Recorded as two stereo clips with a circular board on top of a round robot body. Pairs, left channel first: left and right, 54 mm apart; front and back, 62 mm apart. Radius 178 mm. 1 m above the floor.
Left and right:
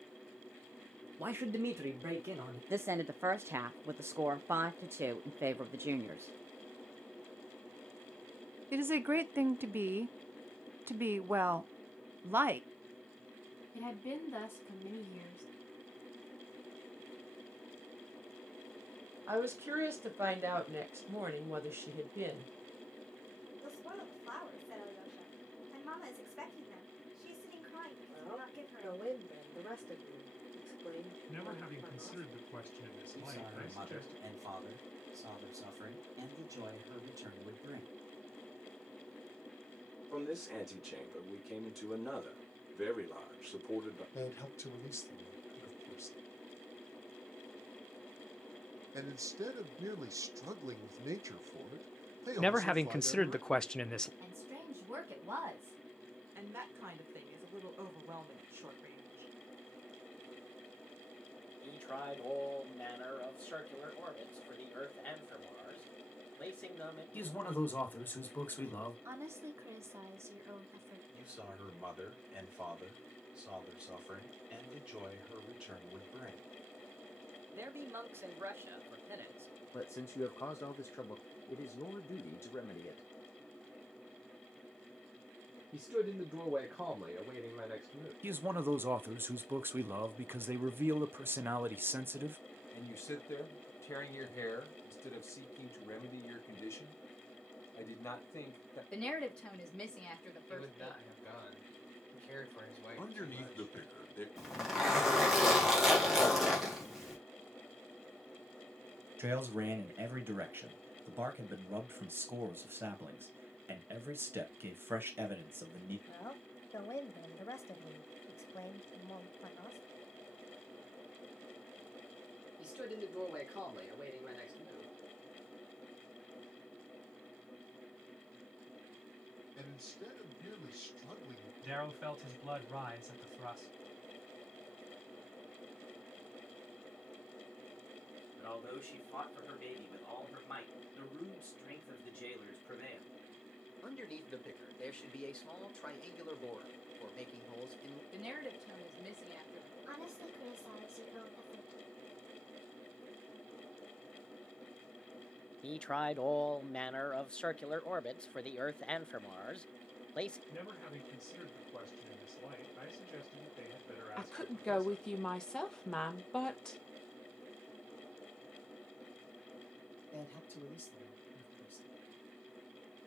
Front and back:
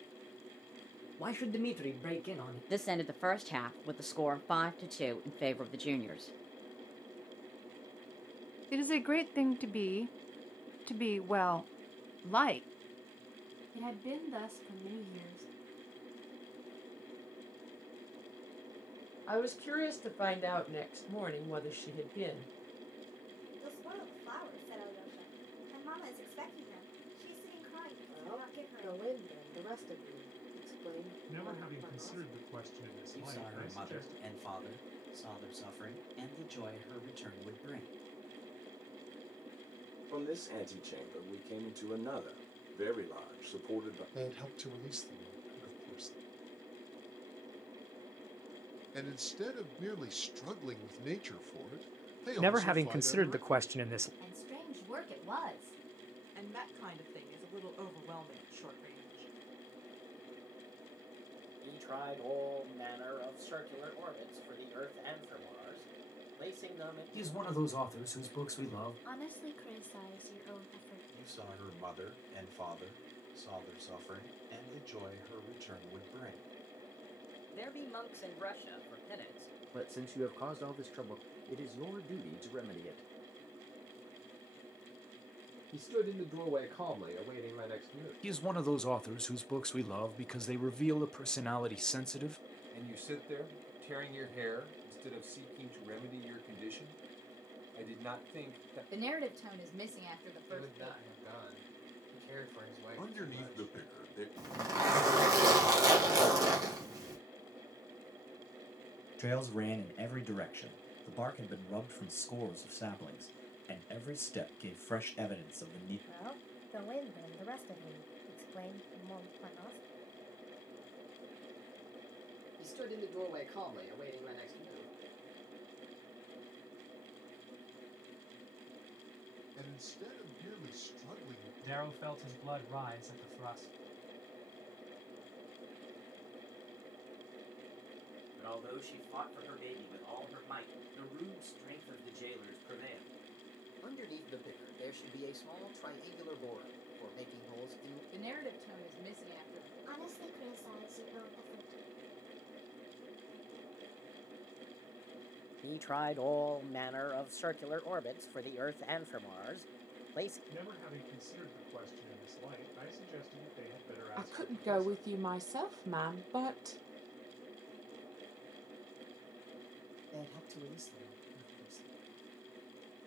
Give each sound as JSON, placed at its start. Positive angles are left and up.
{"t": 1.2, "sound": "a man speaking", "azimuth_deg": -40, "distance_m": 0.6}
{"t": 2.7, "sound": "a woman speaking", "azimuth_deg": -80, "distance_m": 0.5}
{"t": 8.7, "sound": "a woman speaking", "azimuth_deg": -60, "distance_m": 0.7}
{"t": 13.7, "sound": "a woman speaking", "azimuth_deg": 135, "distance_m": 2.0}
{"t": 19.3, "sound": "a woman speaking", "azimuth_deg": -50, "distance_m": 1.4}
{"t": 23.6, "sound": "a woman speaking", "azimuth_deg": -175, "distance_m": 3.0}
{"t": 28.1, "sound": "a woman speaking", "azimuth_deg": 160, "distance_m": 3.0}
{"t": 31.3, "sound": "a man speaking", "azimuth_deg": 150, "distance_m": 4.0}
{"t": 33.1, "sound": "a man speaking", "azimuth_deg": -90, "distance_m": 1.8}
{"t": 40.1, "sound": "a man speaking", "azimuth_deg": 175, "distance_m": 3.0}
{"t": 44.1, "sound": "a man speaking", "azimuth_deg": 105, "distance_m": 1.4}
{"t": 48.9, "sound": "a man speaking", "azimuth_deg": -95, "distance_m": 0.7}
{"t": 52.4, "sound": "a man speaking", "azimuth_deg": 160, "distance_m": 0.6}
{"t": 54.2, "sound": "a woman speaking", "azimuth_deg": -135, "distance_m": 2.0}
{"t": 56.4, "sound": "a woman speaking", "azimuth_deg": -135, "distance_m": 1.8}
{"t": 61.6, "sound": "a man speaking", "azimuth_deg": 155, "distance_m": 2.0}
{"t": 67.1, "sound": "a man speaking", "azimuth_deg": 35, "distance_m": 1.4}
{"t": 69.0, "sound": "a woman speaking", "azimuth_deg": -65, "distance_m": 1.3}
{"t": 71.1, "sound": "a man speaking", "azimuth_deg": -170, "distance_m": 2.5}
{"t": 77.5, "sound": "a man speaking", "azimuth_deg": -50, "distance_m": 1.0}
{"t": 79.7, "sound": "a man speaking", "azimuth_deg": 125, "distance_m": 0.7}
{"t": 85.7, "sound": "a man speaking", "azimuth_deg": -160, "distance_m": 1.0}
{"t": 88.2, "sound": "a man speaking", "azimuth_deg": -75, "distance_m": 0.9}
{"t": 92.7, "sound": "a man speaking", "azimuth_deg": 125, "distance_m": 1.5}
{"t": 98.9, "sound": "a woman speaking", "azimuth_deg": 160, "distance_m": 1.9}
{"t": 100.5, "sound": "a man speaking", "azimuth_deg": 160, "distance_m": 3.5}
{"t": 103.0, "sound": "a man speaking", "azimuth_deg": 40, "distance_m": 1.5}
{"t": 104.4, "sound": "a zipper", "azimuth_deg": -175, "distance_m": 2.0}
{"t": 109.2, "sound": "a man speaking", "azimuth_deg": -50, "distance_m": 1.4}
{"t": 116.1, "sound": "a woman speaking", "azimuth_deg": 55, "distance_m": 1.2}
{"t": 122.6, "sound": "a man speaking", "azimuth_deg": -165, "distance_m": 3.5}
{"t": 129.6, "sound": "a man speaking", "azimuth_deg": 165, "distance_m": 3.5}
{"t": 131.6, "sound": "a man speaking", "azimuth_deg": 180, "distance_m": 4.0}
{"t": 138.4, "sound": "a man speaking", "azimuth_deg": 150, "distance_m": 3.0}
{"t": 143.8, "sound": "a man speaking", "azimuth_deg": 15, "distance_m": 1.2}
{"t": 148.1, "sound": "a woman speaking", "azimuth_deg": -170, "distance_m": 2.0}
{"t": 149.8, "sound": "a woman speaking", "azimuth_deg": -155, "distance_m": 2.5}
{"t": 155.6, "sound": "a man speaking", "azimuth_deg": 20, "distance_m": 0.5}
{"t": 160.5, "sound": "a man speaking", "azimuth_deg": 170, "distance_m": 2.0}
{"t": 164.2, "sound": "a woman speaking", "azimuth_deg": 165, "distance_m": 0.9}
{"t": 170.1, "sound": "a man speaking", "azimuth_deg": 145, "distance_m": 2.5}